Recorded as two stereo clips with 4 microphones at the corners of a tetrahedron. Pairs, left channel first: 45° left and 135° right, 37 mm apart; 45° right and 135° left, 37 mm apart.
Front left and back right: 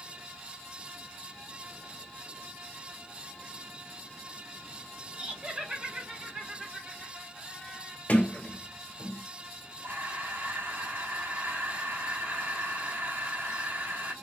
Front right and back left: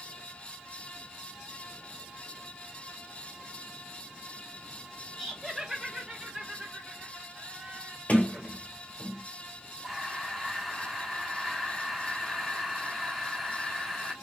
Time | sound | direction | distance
5.2 | laughter | 140° right | 2.0 m
8.1 | a sliding door | straight ahead | 1.2 m
9.8 | breathing | 135° right | 1.0 m